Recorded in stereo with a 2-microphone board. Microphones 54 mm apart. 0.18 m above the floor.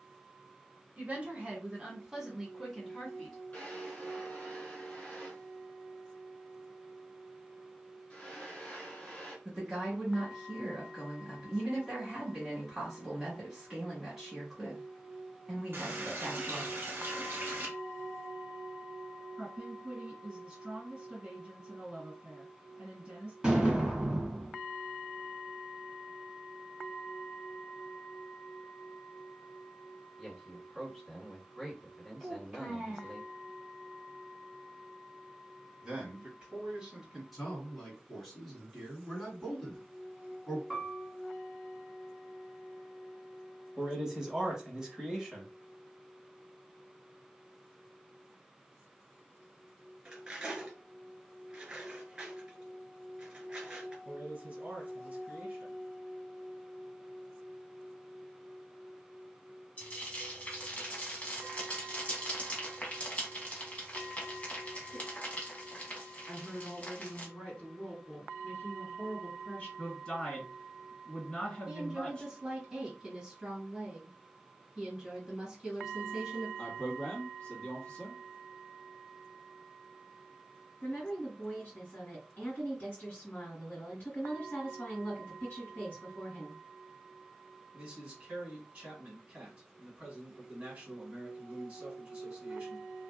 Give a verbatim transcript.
He bent her head with an unpleasantly quickened heartbeat. But the guide would not hear of going up, even if there had been any possible method of scaling that sheer cliff. And we had to get back to our protection. Propinquity is the strongest of agents in a love affair, and in Dennis... Yet he approached them with great diffidence and none of his late... Then, victorious and con- Some, like horses and deer, were not bold enough. Or... For it is his art and his creation. For it is his art and his creation. I heard already on the right the whirlpool, making a horrible crash to have died. Would not have he been much. He enjoyed the slight ache in his strong leg. He enjoyed the muscular sensation of... Our program, said the officer. Remembering the boyishness of it, Anthony Dexter smiled a little and took another satisfying look at the pictured face before him. This is Carrie Chapman Catt, the president of the National American Women's Suffrage Association.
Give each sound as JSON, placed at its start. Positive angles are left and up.
{"t": 1.0, "sound": "a woman speaking", "side_deg": -35, "distance_m": 1.2}
{"t": 3.5, "sound": "a drawer", "side_deg": 30, "distance_m": 1.3}
{"t": 9.4, "sound": "a woman speaking", "side_deg": -10, "distance_m": 1.2}
{"t": 15.7, "sound": "a running tap", "side_deg": -45, "distance_m": 0.9}
{"t": 19.4, "sound": "a woman speaking", "side_deg": -20, "distance_m": 1.9}
{"t": 23.4, "sound": "an explosion", "side_deg": -15, "distance_m": 1.3}
{"t": 30.2, "sound": "a man speaking", "side_deg": 5, "distance_m": 1.9}
{"t": 32.2, "sound": "a child speaking", "side_deg": -20, "distance_m": 1.0}
{"t": 35.8, "sound": "a man speaking", "side_deg": -15, "distance_m": 1.7}
{"t": 37.3, "sound": "a man speaking", "side_deg": 0, "distance_m": 1.8}
{"t": 40.7, "sound": "a piano", "side_deg": 15, "distance_m": 1.0}
{"t": 43.8, "sound": "a man speaking", "side_deg": -15, "distance_m": 1.0}
{"t": 50.0, "sound": "cutlery clinking", "side_deg": -20, "distance_m": 1.5}
{"t": 54.0, "sound": "a man speaking", "side_deg": -30, "distance_m": 1.6}
{"t": 59.8, "sound": "frying", "side_deg": 30, "distance_m": 0.8}
{"t": 66.3, "sound": "a woman speaking", "side_deg": 30, "distance_m": 1.9}
{"t": 69.8, "sound": "a man speaking", "side_deg": 20, "distance_m": 1.9}
{"t": 71.7, "sound": "a woman speaking", "side_deg": -10, "distance_m": 1.9}
{"t": 76.6, "sound": "a man speaking", "side_deg": 25, "distance_m": 1.8}
{"t": 80.8, "sound": "a woman speaking", "side_deg": 35, "distance_m": 1.6}
{"t": 87.7, "sound": "a man speaking", "side_deg": -20, "distance_m": 1.6}